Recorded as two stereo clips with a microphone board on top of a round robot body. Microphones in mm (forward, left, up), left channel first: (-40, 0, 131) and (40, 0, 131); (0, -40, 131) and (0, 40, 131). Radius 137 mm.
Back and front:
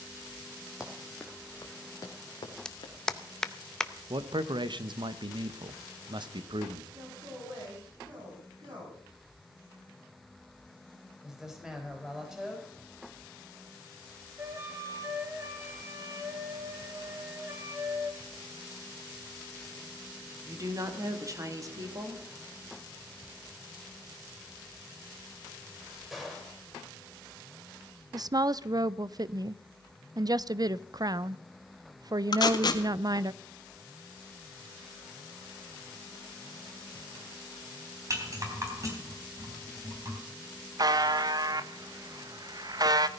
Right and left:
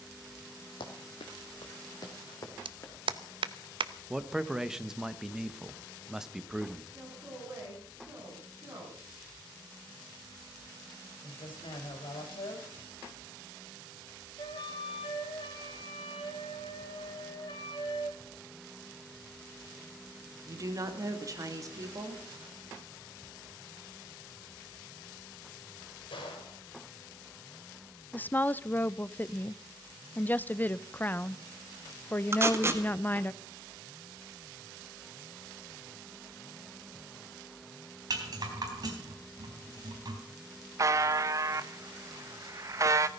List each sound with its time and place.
0.8 s running footsteps: 80° right, 1.8 m; by 2.9 s 150° right, 3 m
2.6 s a clap: 95° left, 0.8 m
4.1 s a man speaking: 10° left, 1.1 m
6.9 s a man speaking: 30° left, 8.5 m
11.2 s a woman speaking: 85° right, 5 m
14.4 s a flute: 60° right, 0.8 m
20.5 s a woman speaking: 45° left, 2.5 m
26.1 s a gunshot: 85° right, 4.5 m
28.1 s a woman speaking: 25° right, 0.6 m
32.3 s tape being pulled: 150° left, 1.8 m
38.1 s a rattle: 50° left, 3.5 m
40.8 s a buzzer: 40° left, 0.7 m